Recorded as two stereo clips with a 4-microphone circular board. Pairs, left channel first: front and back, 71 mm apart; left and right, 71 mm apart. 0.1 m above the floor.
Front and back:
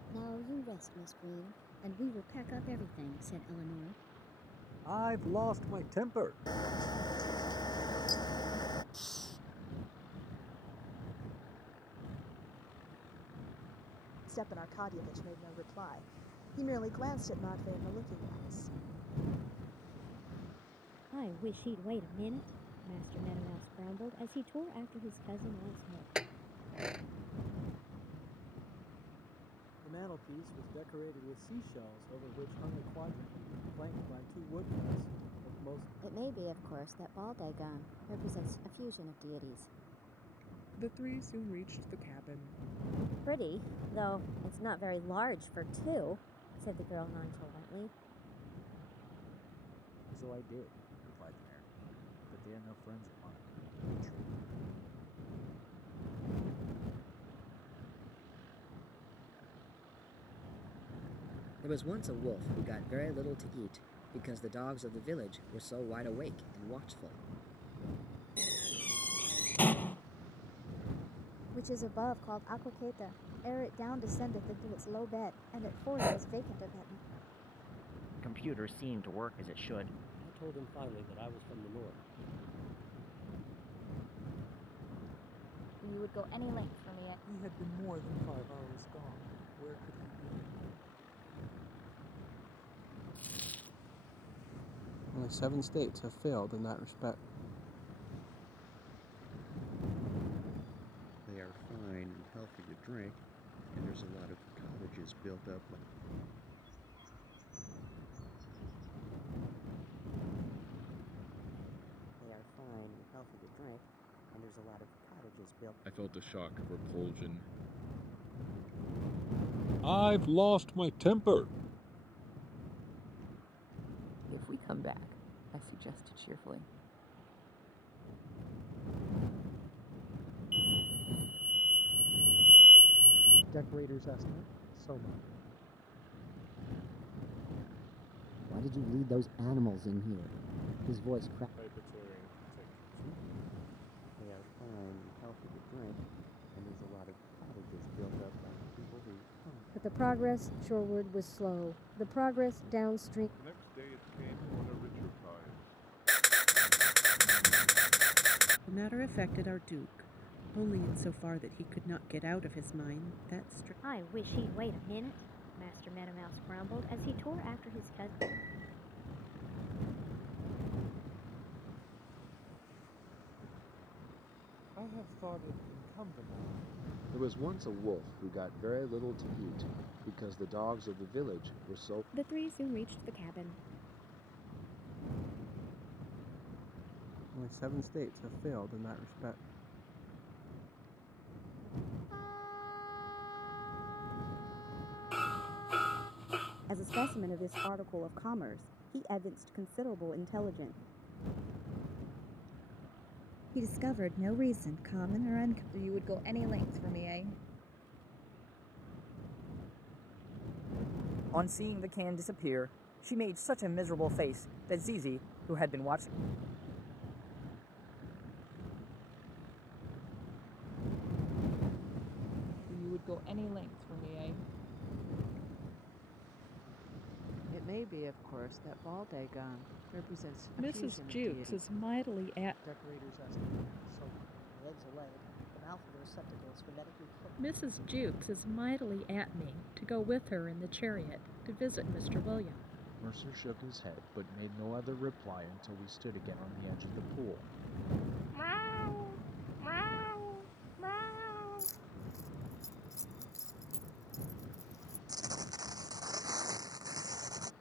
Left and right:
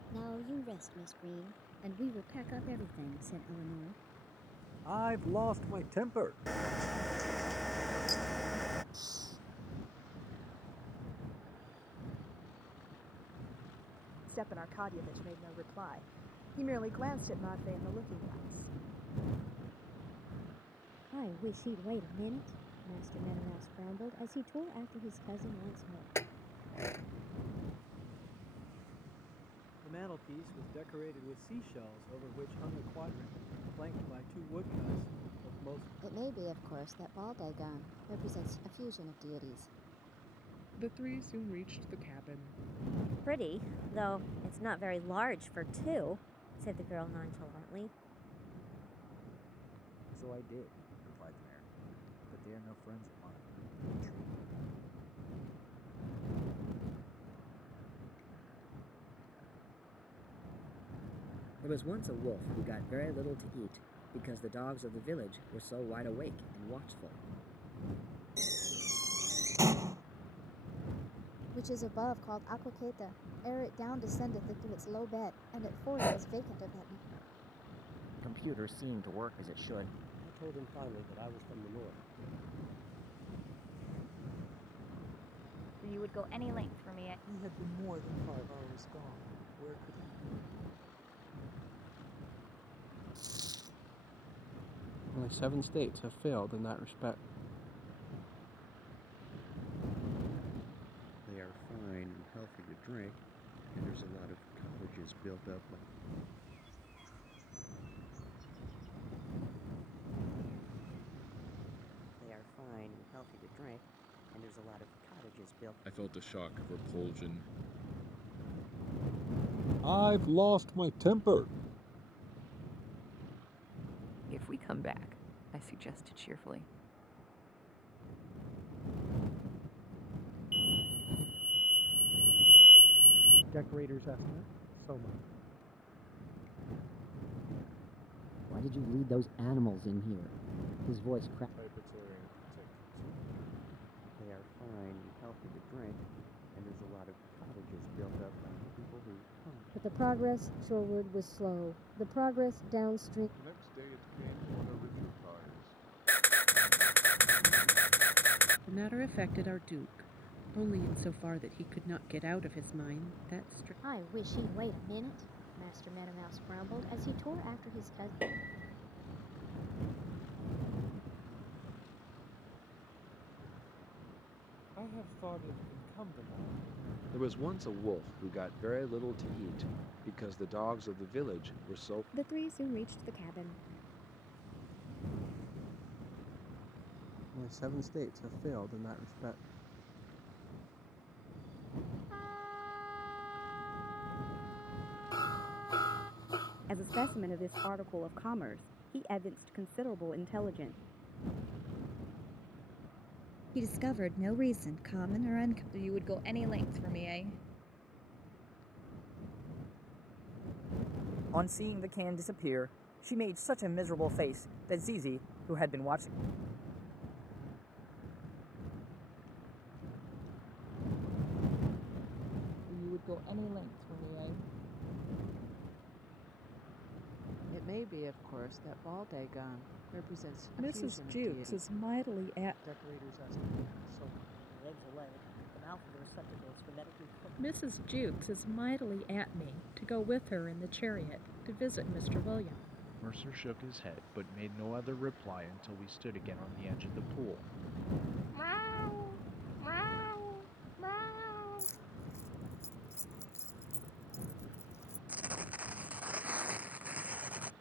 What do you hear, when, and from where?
0.1 s a woman speaking: straight ahead; by 4.0 s 115° right
4.8 s a man speaking: 140° right
6.5 s a camera shutter: 5° left
8.9 s breathing: 85° right
14.3 s a woman speaking: 20° right
21.1 s a woman speaking: 125° right
26.1 s a clink: 110° left
29.8 s a man speaking: 15° left
36.0 s a woman speaking: 125° right
40.8 s a woman speaking: 25° right
43.3 s a woman speaking: 10° left
50.1 s a man speaking: 40° left
61.6 s a man speaking: 100° left
68.4 s a door slam: 60° right
71.5 s a woman speaking: 55° left
76.0 s breathing: 135° left
78.2 s a man speaking: 70° right
80.2 s a man speaking: 60° right
85.8 s a woman speaking: 20° left
87.3 s a woman speaking: 55° right
93.2 s a dropped coin: 70° right
95.1 s a man speaking: 25° left
101.3 s a man speaking: 55° left
105.9 s a bird: 170° right
112.2 s a man speaking: 10° left
115.8 s a man speaking: 160° left
119.8 s a man speaking: 95° right
124.3 s a woman speaking: straight behind
130.5 s an explosion: 135° right
133.5 s a man speaking: 25° right
138.5 s a man speaking: 160° left
141.6 s tearing paper: 50° right
144.2 s a man speaking: 15° left
149.8 s a woman speaking: 90° right
153.4 s a man speaking: 55° right
156.1 s a camera shutter: 90° left
158.7 s a woman speaking: 40° right
163.8 s a woman speaking: 60° right
168.2 s a piano: 150° right
174.8 s a man speaking: 145° left
177.1 s a man speaking: straight behind
182.1 s a woman speaking: 55° left
187.3 s a man speaking: 125° right
192.1 s a trumpet: 15° right
195.1 s hammering: 90° left
196.7 s a woman speaking: 160° right
203.6 s a woman speaking: 170° right
205.7 s a woman speaking: 175° right
211.3 s a man speaking: 135° right
222.7 s a woman speaking: 95° right
227.5 s a woman speaking: 130° right
230.6 s a woman speaking: 70° right
232.6 s a man speaking: 45° right
234.5 s a man speaking: 30° left
237.4 s a woman speaking: 135° left
243.0 s a man speaking: 160° right
248.3 s a cat meowing: 50° left
251.6 s keys jangling: 40° left
255.1 s tearing paper: 155° right